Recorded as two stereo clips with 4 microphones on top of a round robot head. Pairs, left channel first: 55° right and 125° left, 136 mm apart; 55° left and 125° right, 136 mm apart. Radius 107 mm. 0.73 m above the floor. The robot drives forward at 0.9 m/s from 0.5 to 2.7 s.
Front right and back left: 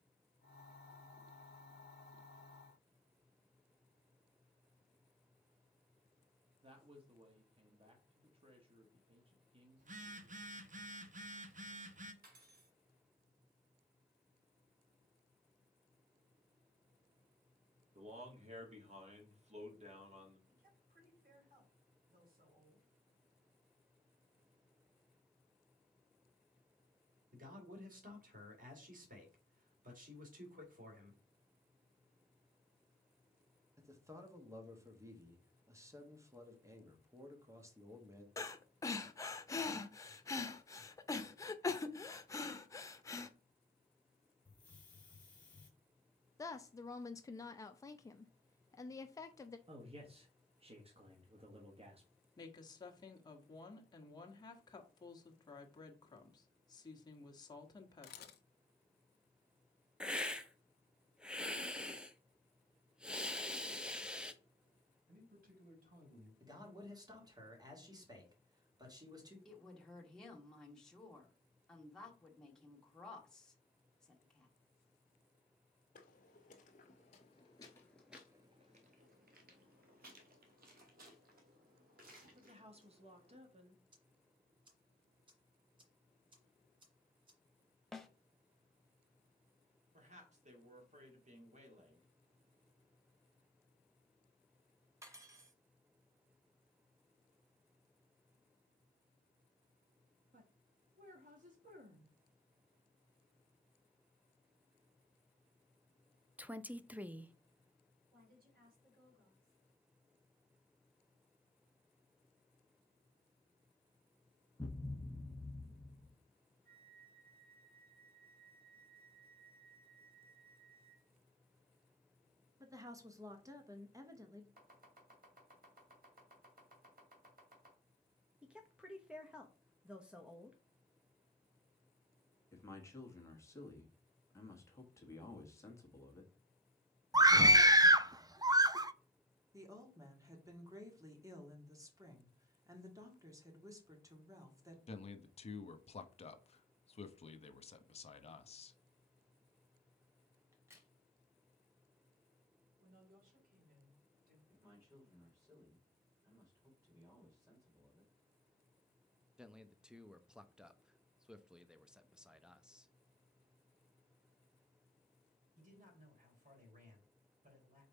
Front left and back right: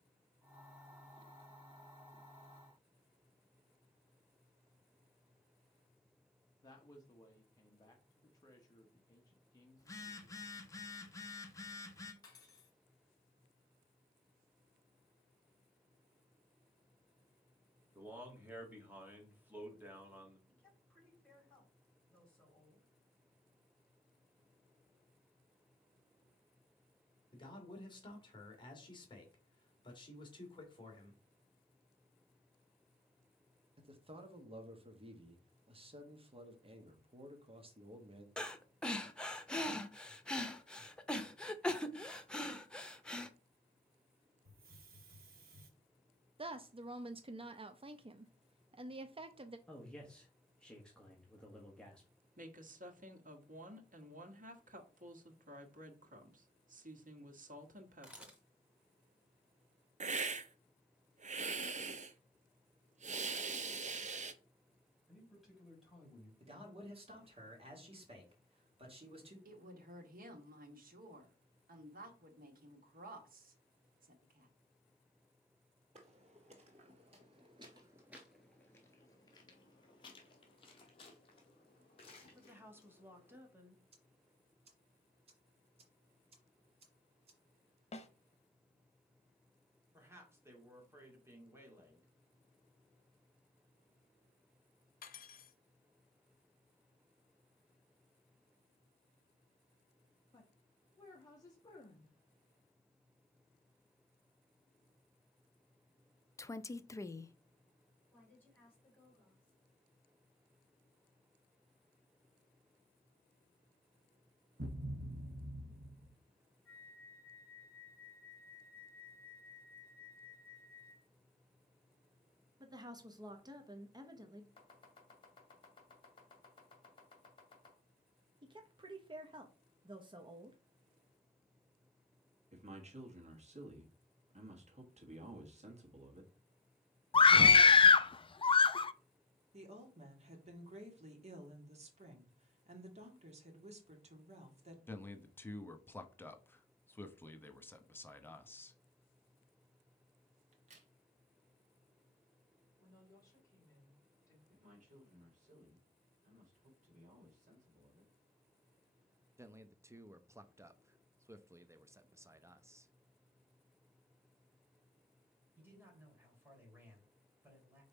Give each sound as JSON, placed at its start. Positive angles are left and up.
{"t": 6.6, "sound": "a man speaking", "azimuth_deg": 105, "distance_m": 1.1}
{"t": 9.8, "sound": "a phone buzzing", "azimuth_deg": 120, "distance_m": 1.2}
{"t": 12.2, "sound": "cutlery clinking", "azimuth_deg": 115, "distance_m": 1.9}
{"t": 17.9, "sound": "a man speaking", "azimuth_deg": 160, "distance_m": 2.0}
{"t": 20.5, "sound": "a woman speaking", "azimuth_deg": 135, "distance_m": 4.5}
{"t": 27.3, "sound": "a man speaking", "azimuth_deg": 110, "distance_m": 2.0}
{"t": 33.8, "sound": "a man speaking", "azimuth_deg": -165, "distance_m": 1.4}
{"t": 38.4, "sound": "breathing", "azimuth_deg": -20, "distance_m": 0.9}
{"t": 44.5, "sound": "a hiss", "azimuth_deg": -130, "distance_m": 1.7}
{"t": 46.4, "sound": "a woman speaking", "azimuth_deg": -105, "distance_m": 0.6}
{"t": 49.7, "sound": "a man speaking", "azimuth_deg": 135, "distance_m": 1.5}
{"t": 52.4, "sound": "a woman speaking", "azimuth_deg": -110, "distance_m": 1.4}
{"t": 58.0, "sound": "a camera shutter", "azimuth_deg": -45, "distance_m": 0.5}
{"t": 60.0, "sound": "a hiss", "azimuth_deg": -150, "distance_m": 0.8}
{"t": 65.1, "sound": "a man speaking", "azimuth_deg": 145, "distance_m": 3.5}
{"t": 66.4, "sound": "a man speaking", "azimuth_deg": -170, "distance_m": 2.5}
{"t": 69.5, "sound": "a woman speaking", "azimuth_deg": -135, "distance_m": 1.6}
{"t": 76.0, "sound": "footsteps", "azimuth_deg": -80, "distance_m": 1.3}
{"t": 82.3, "sound": "a woman speaking", "azimuth_deg": 160, "distance_m": 1.8}
{"t": 83.9, "sound": "ticking", "azimuth_deg": -175, "distance_m": 1.8}
{"t": 87.9, "sound": "a snare drum", "azimuth_deg": 35, "distance_m": 0.9}
{"t": 89.9, "sound": "a woman speaking", "azimuth_deg": 160, "distance_m": 2.0}
{"t": 95.0, "sound": "cutlery clinking", "azimuth_deg": 60, "distance_m": 0.9}
{"t": 100.3, "sound": "a woman speaking", "azimuth_deg": 115, "distance_m": 1.3}
{"t": 106.4, "sound": "a woman speaking", "azimuth_deg": 70, "distance_m": 0.6}
{"t": 108.1, "sound": "a woman speaking", "azimuth_deg": 130, "distance_m": 4.0}
{"t": 114.6, "sound": "a thud", "azimuth_deg": -125, "distance_m": 1.2}
{"t": 116.7, "sound": "a flute", "azimuth_deg": 130, "distance_m": 4.0}
{"t": 122.6, "sound": "a woman speaking", "azimuth_deg": -175, "distance_m": 1.1}
{"t": 124.6, "sound": "chopping", "azimuth_deg": 110, "distance_m": 2.0}
{"t": 128.4, "sound": "a woman speaking", "azimuth_deg": -155, "distance_m": 0.9}
{"t": 132.5, "sound": "a man speaking", "azimuth_deg": -115, "distance_m": 1.5}
{"t": 137.1, "sound": "a scream", "azimuth_deg": 80, "distance_m": 0.6}
{"t": 139.5, "sound": "a woman speaking", "azimuth_deg": -165, "distance_m": 1.8}
{"t": 144.9, "sound": "a man speaking", "azimuth_deg": -20, "distance_m": 0.9}
{"t": 150.5, "sound": "a crack", "azimuth_deg": -160, "distance_m": 1.7}
{"t": 152.8, "sound": "a woman speaking", "azimuth_deg": 120, "distance_m": 3.0}
{"t": 154.5, "sound": "a man speaking", "azimuth_deg": -155, "distance_m": 2.5}
{"t": 159.4, "sound": "a man speaking", "azimuth_deg": -155, "distance_m": 0.6}
{"t": 165.6, "sound": "a man speaking", "azimuth_deg": 160, "distance_m": 3.0}